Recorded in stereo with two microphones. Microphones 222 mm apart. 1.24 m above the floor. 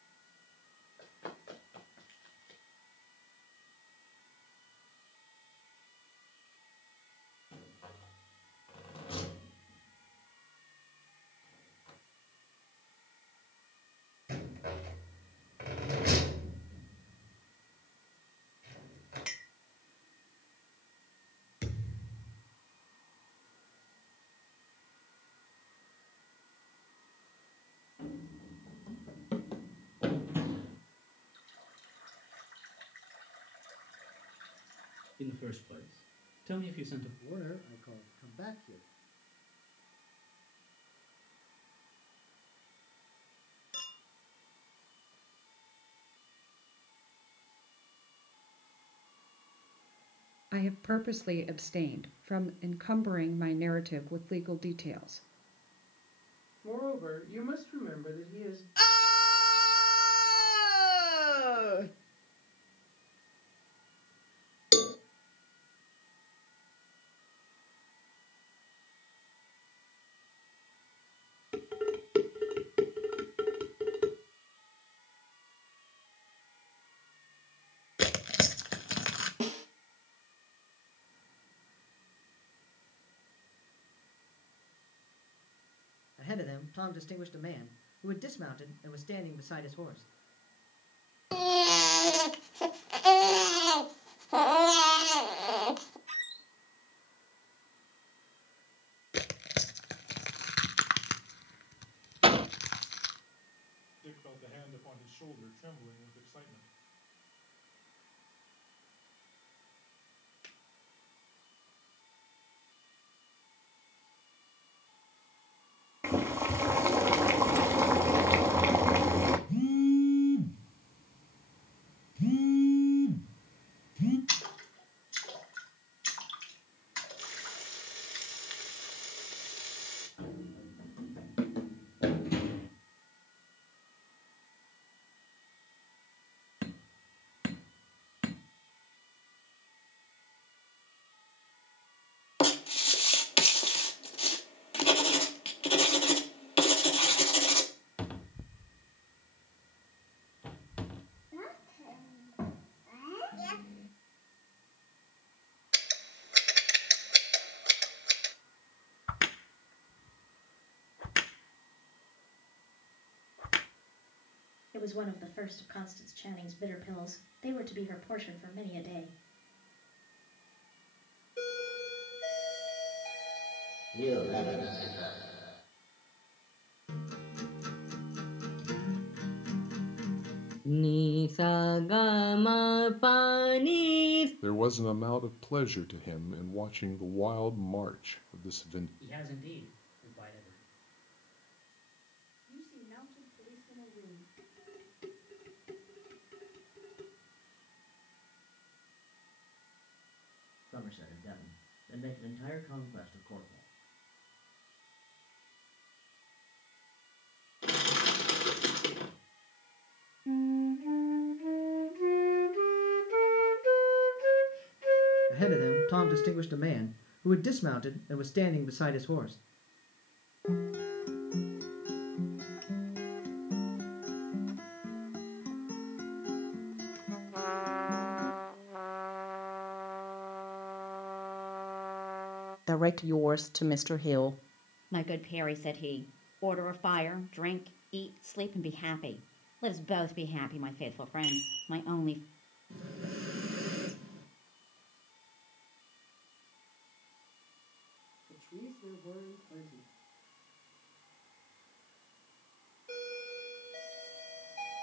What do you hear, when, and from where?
1.0 s running footsteps: 50° left (ahead or behind), 5.5 m; by 2.6 s 60° left (ahead or behind), 4.5 m
7.5 s a rattle: 25° left (ahead or behind), 1.6 m
14.3 s a rattle: 45° right (ahead or behind), 2.5 m
19.3 s a clink: 5° right (ahead or behind), 0.9 m
21.6 s a thud: 45° left (ahead or behind), 3 m
28.0 s running footsteps: 55° left (ahead or behind), 3 m; by 30.8 s 30° right (ahead or behind), 1.4 m
31.3 s a running tap: 55° left (ahead or behind), 5 m
35.2 s a man speaking: 35° right (ahead or behind), 2 m
37.2 s a man speaking: 75° left (ahead or behind), 1.0 m
43.7 s a clink: 35° left (ahead or behind), 0.8 m
50.5 s a woman speaking: 45° right (ahead or behind), 0.9 m
56.6 s a woman speaking: 25° left (ahead or behind), 3 m
58.8 s a scream: 40° left (ahead or behind), 1.0 m
64.7 s a cowbell: 65° left (ahead or behind), 0.5 m
71.5 s dishes clattering: 5° right (ahead or behind), 1.6 m
78.0 s tearing paper: 65° left (ahead or behind), 0.8 m
79.4 s a snare drum: 30° right (ahead or behind), 1.2 m
86.2 s a man speaking: 70° left (ahead or behind), 1.3 m
91.3 s a baby crying: centre (ahead or behind), 1.1 m
96.1 s a squeak: 30° right (ahead or behind), 0.6 m
99.1 s tearing paper: 50° left (ahead or behind), 0.5 m
102.2 s a door slam: 25° right (ahead or behind), 0.5 m
104.0 s a man speaking: 35° left (ahead or behind), 4.5 m
110.4 s a finger snap: 80° left, 3.5 m
116.0 s boiling: 10° right (ahead or behind), 1.2 m
119.5 s a phone buzzing: 45° left (ahead or behind), 1.6 m
124.3 s a splash: 60° left (ahead or behind), 2.5 m
127.2 s frying: 60° right (ahead or behind), 2 m
130.2 s running footsteps: 70° left (ahead or behind), 4 m; by 132.7 s 35° left (ahead or behind), 1.9 m
136.6 s hammering: 80° right, 1.0 m
142.4 s writing: 25° left (ahead or behind), 1.3 m
148.0 s a cupboard door: 5° left (ahead or behind), 0.5 m
151.3 s a child speaking: 10° left (ahead or behind), 2.5 m
153.3 s a child speaking: 40° left (ahead or behind), 0.9 m
155.7 s scissors: 55° right (ahead or behind), 0.6 m
159.1 s a crack: 70° left (ahead or behind), 0.6 m
164.7 s a woman speaking: 45° left (ahead or behind), 4 m
171.4 s a doorbell: 45° left (ahead or behind), 4.5 m
176.9 s a guitar: 85° left, 1.3 m
180.7 s singing: 25° left (ahead or behind), 0.6 m
184.4 s a man speaking: 25° left (ahead or behind), 0.7 m
189.0 s a man speaking: 45° left (ahead or behind), 5 m
192.5 s a woman speaking: 50° left (ahead or behind), 4.5 m
194.4 s dishes clattering: 45° left (ahead or behind), 5.5 m
200.7 s a man speaking: 60° left (ahead or behind), 2.5 m
207.6 s crushing: 60° left (ahead or behind), 3 m
210.3 s a flute: 35° right (ahead or behind), 1.5 m
215.3 s a man speaking: 80° left, 0.9 m
220.4 s a guitar: 10° left (ahead or behind), 0.8 m
227.3 s a trumpet: 5° right (ahead or behind), 0.6 m
232.7 s a woman speaking: 15° left (ahead or behind), 0.6 m
234.9 s a woman speaking: 35° left (ahead or behind), 1.0 m
241.2 s a chime: 65° right (ahead or behind), 2 m
242.7 s breathing: 70° right (ahead or behind), 1.5 m
248.3 s a woman speaking: 20° left (ahead or behind), 2.5 m
252.9 s a doorbell: 35° right (ahead or behind), 3 m